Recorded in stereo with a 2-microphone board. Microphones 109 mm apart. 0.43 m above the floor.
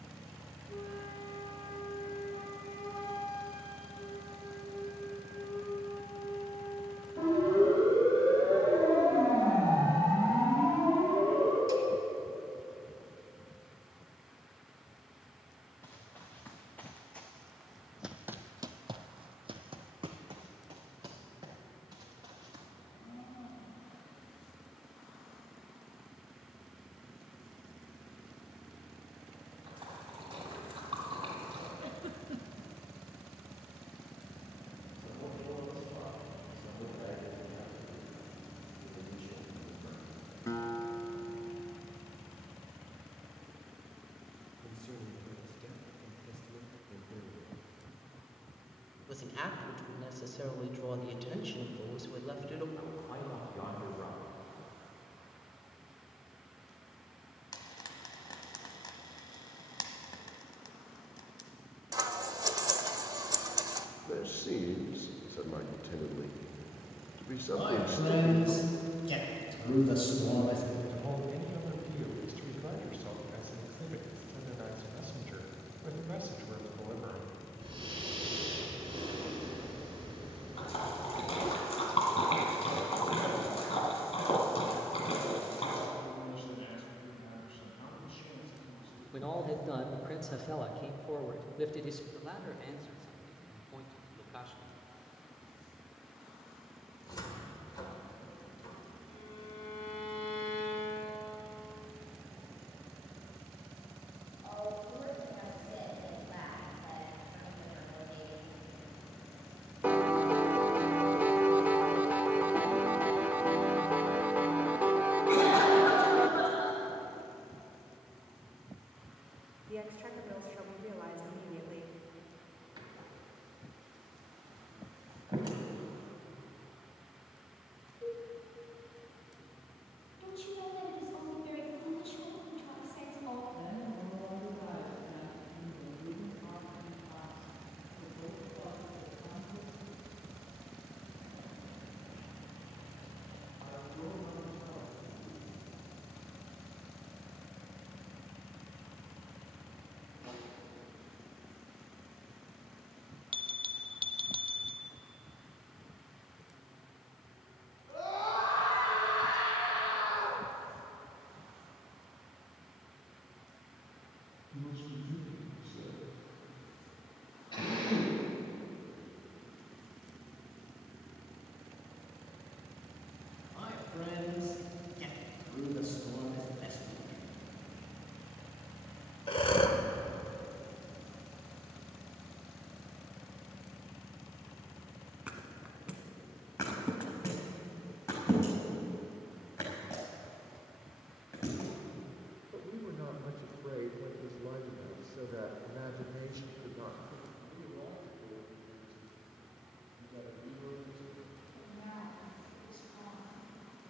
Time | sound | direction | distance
0.7 | a flute | 55° left (ahead or behind) | 5.5 m
7.2 | a siren | 35° left (ahead or behind) | 3.5 m
11.7 | a cowbell | 35° right (ahead or behind) | 1.5 m
15.8 | running footsteps | 20° left (ahead or behind) | 2 m
22.7 | a blender | 60° left (ahead or behind) | 2.5 m
29.7 | a splash | 55° right (ahead or behind) | 2.5 m
31.8 | a giggle | 70° right (ahead or behind) | 0.7 m
35.0 | a man speaking | 45° left (ahead or behind) | 5.5 m
40.5 | a guitar | 30° left (ahead or behind) | 0.8 m
44.6 | a man speaking | 5° left (ahead or behind) | 1.1 m
49.1 | a woman speaking | centre (ahead or behind) | 1.4 m
52.8 | a man speaking | 25° left (ahead or behind) | 1.4 m
57.5 | frying | 40° left (ahead or behind) | 0.9 m
61.9 | scissors | 35° right (ahead or behind) | 0.6 m
64.1 | a man speaking | 20° left (ahead or behind) | 0.9 m
67.5 | a man speaking | 55° left (ahead or behind) | 2.5 m
70.9 | a man speaking | 15° right (ahead or behind) | 2.0 m
77.6 | breathing | 50° right (ahead or behind) | 3.5 m
80.6 | a splash | 70° left (ahead or behind) | 1.9 m
86.0 | a man speaking | 65° left (ahead or behind) | 3 m
89.1 | a man speaking | 5° left (ahead or behind) | 0.9 m
92.2 | a man speaking | 5° right (ahead or behind) | 1.0 m
96.9 | a cupboard door | 40° left (ahead or behind) | 1.5 m
99.1 | a violin | 70° left (ahead or behind) | 3.5 m
104.4 | a woman speaking | 15° left (ahead or behind) | 2.5 m
109.8 | a piano | 15° right (ahead or behind) | 0.5 m
115.3 | a cough | 20° left (ahead or behind) | 4 m
119.7 | a woman speaking | 15° right (ahead or behind) | 1.6 m
122.8 | a door slam | 45° right (ahead or behind) | 1.7 m
128.0 | a cowbell | 20° left (ahead or behind) | 2.5 m
130.2 | a woman speaking | 70° left (ahead or behind) | 3.5 m
133.5 | a woman speaking | 30° left (ahead or behind) | 4.5 m
139.9 | footsteps | 20° right (ahead or behind) | 1.7 m
143.6 | a man speaking | 50° left (ahead or behind) | 3 m
150.2 | a snare drum | 10° left (ahead or behind) | 5 m
153.3 | a bell | 55° right (ahead or behind) | 0.5 m
157.9 | a scream | 40° left (ahead or behind) | 3 m
164.5 | a man speaking | 35° left (ahead or behind) | 3 m
167.5 | a drill | 45° left (ahead or behind) | 4 m
173.5 | a man speaking | 15° left (ahead or behind) | 3 m
179.3 | breathing | 55° left (ahead or behind) | 0.8 m
185.3 | a thud | 10° right (ahead or behind) | 1.2 m
186.6 | a thud | 30° left (ahead or behind) | 4 m
192.5 | a woman speaking | 40° right (ahead or behind) | 1.3 m
197.4 | a man speaking | 45° right (ahead or behind) | 1.7 m
201.6 | a woman speaking | 50° left (ahead or behind) | 3.5 m